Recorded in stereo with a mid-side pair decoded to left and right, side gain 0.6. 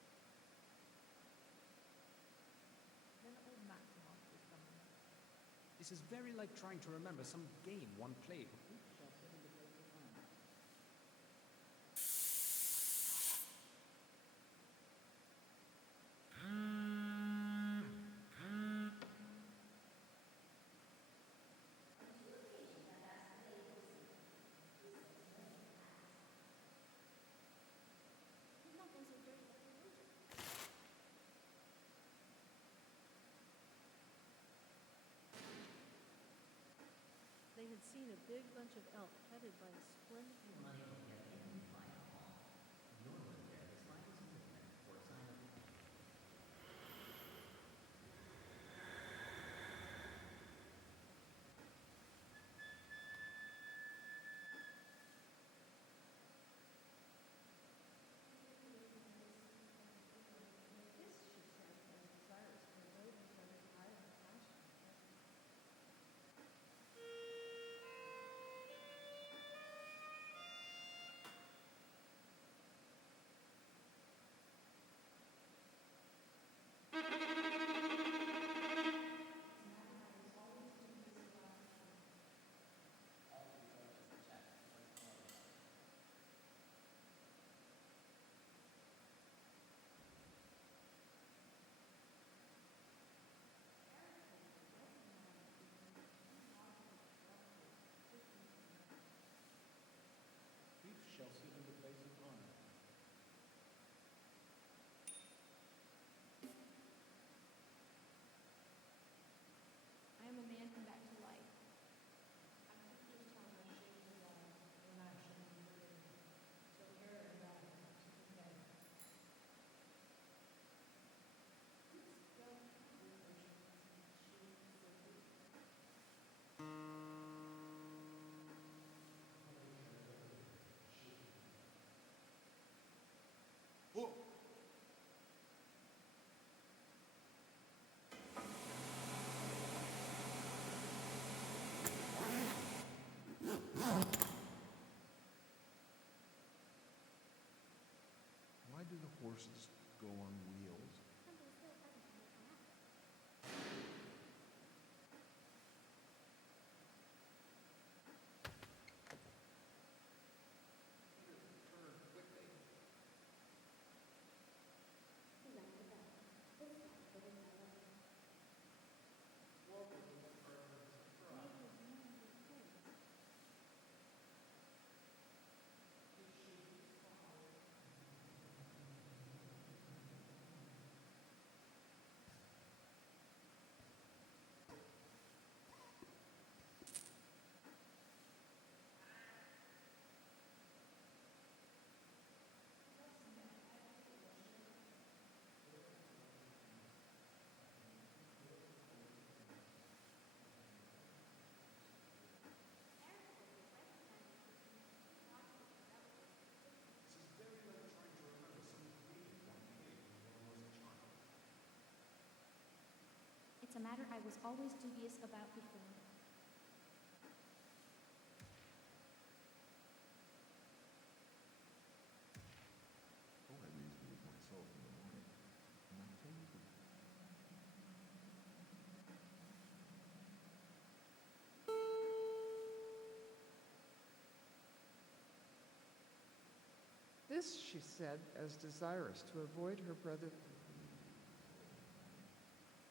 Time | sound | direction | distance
3.2 | a woman speaking | 40° left | 0.8 m
5.8 | a man speaking | 45° left | 0.6 m
8.7 | a man speaking | 10° right | 1.7 m
12.0 | a hiss | 15° left | 0.9 m
16.3 | a phone buzzing | 35° right | 0.7 m
19.0 | a cupboard door | 65° left | 0.9 m
21.9 | a woman speaking | 60° right | 6 m
28.6 | a woman speaking | 35° right | 1.7 m
30.3 | tearing paper | 35° left | 0.6 m
35.3 | an explosion | 70° right | 1.7 m
37.6 | a woman speaking | 25° right | 0.7 m
40.4 | a man speaking | 65° right | 3 m
45.6 | breathing | 40° right | 1.0 m
52.3 | a flute | 15° right | 1.2 m
58.2 | a woman speaking | 30° right | 6.5 m
61.0 | a woman speaking | 65° left | 1.3 m
67.0 | a violin | 25° right | 2.5 m
71.2 | a pop | 20° right | 1.5 m
76.9 | a violin | 20° right | 1.3 m
79.5 | a woman speaking | 55° right | 6 m
83.3 | a man speaking | 35° right | 6.5 m
85.0 | a buzzer | 70° right | 4.5 m
90.0 | a thud | 60° right | 6 m
93.9 | a woman speaking | 65° right | 2 m
100.8 | a man speaking | 25° right | 2 m
105.1 | a bicycle bell | 30° right | 2 m
106.4 | a snare drum | 55° right | 1.7 m
110.2 | a woman speaking | 15° right | 1.8 m
112.7 | a woman speaking | 60° right | 4 m
118.8 | a bicycle bell | 40° right | 4.5 m
121.9 | a woman speaking | 65° right | 3.5 m
126.6 | a guitar | 20° left | 0.6 m
129.3 | a man speaking | 50° right | 6 m
133.9 | a shout | 25° right | 1.0 m
138.1 | a hair dryer | 25° right | 1.4 m
141.8 | a zipper | 40° right | 0.8 m
148.6 | a man speaking | 25° left | 0.7 m
151.3 | a woman speaking | 40° right | 0.9 m
153.4 | an explosion | 60° right | 5.5 m
158.4 | a squeak | 10° left | 0.5 m
161.2 | a man speaking | 50° right | 3 m
165.4 | a woman speaking | straight ahead | 2.5 m
169.7 | a woman speaking | 60° right | 3 m
171.3 | a woman speaking | 30° right | 1.6 m
176.2 | a woman speaking | 50° right | 5.5 m
177.8 | breathing | 25° right | 6 m
182.3 | a pop | 30° left | 1.4 m
186.9 | a rattle | 45° right | 0.7 m
188.9 | a cat meowing | 25° right | 5 m
192.9 | a woman speaking | 30° right | 4 m
195.6 | a man speaking | 40° right | 5.5 m
198.3 | a man speaking | 45° right | 6 m
203.0 | a woman speaking | 45° right | 4 m
207.0 | a man speaking | 30° right | 5.5 m
213.6 | a woman speaking | 10° left | 1.4 m
218.4 | a gunshot | 10° right | 0.8 m
223.5 | a man speaking | 15° right | 1.4 m
226.7 | typing on a keyboard | 60° right | 6.5 m
231.7 | a guitar | 10° right | 1.9 m
237.3 | a woman speaking | 20° right | 0.7 m
240.4 | a man speaking | 60° right | 5.5 m